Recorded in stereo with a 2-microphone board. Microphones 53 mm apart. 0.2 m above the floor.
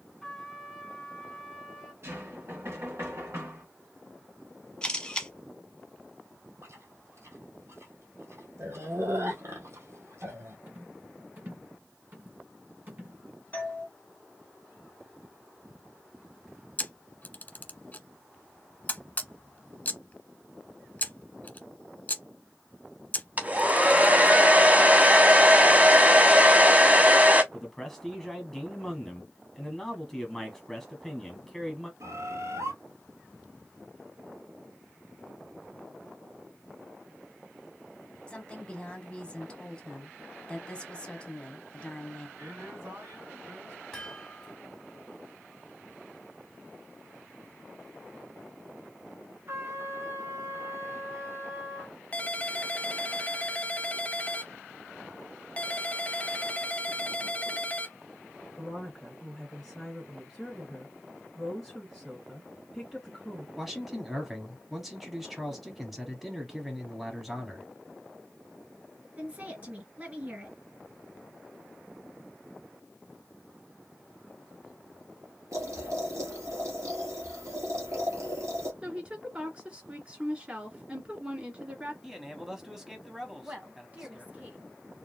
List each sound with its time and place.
0.2 s a trumpet: 5° left (ahead or behind), 1.7 m
2.0 s knocking: 55° right (ahead or behind), 2 m
4.8 s a camera shutter: 15° left (ahead or behind), 0.7 m
6.6 s chewing: 55° right (ahead or behind), 1.3 m
10.7 s a rattle: 35° right (ahead or behind), 1.5 m
13.5 s a doorbell: 25° left (ahead or behind), 2.0 m
16.8 s a camera shutter: 30° left (ahead or behind), 0.6 m
23.4 s a hair dryer: 30° right (ahead or behind), 0.7 m
27.5 s a man speaking: 5° left (ahead or behind), 1.1 m
32.0 s a bird: 65° right (ahead or behind), 0.8 m
38.3 s a woman speaking: 20° left (ahead or behind), 1.1 m
42.4 s a man speaking: 60° right (ahead or behind), 2.5 m
43.9 s a chime: 10° left (ahead or behind), 2.5 m
49.5 s a trumpet: 55° right (ahead or behind), 1.2 m
52.1 s a ringtone: 25° left (ahead or behind), 0.5 m
58.6 s a woman speaking: 5° right (ahead or behind), 1.7 m
63.6 s a man speaking: 5° right (ahead or behind), 1.8 m
69.2 s a woman speaking: 35° right (ahead or behind), 2 m
75.5 s boiling: 70° right (ahead or behind), 1.8 m
78.8 s a woman speaking: 25° right (ahead or behind), 2 m
82.0 s a man speaking: 10° right (ahead or behind), 1.0 m
83.4 s a woman speaking: 30° right (ahead or behind), 1.4 m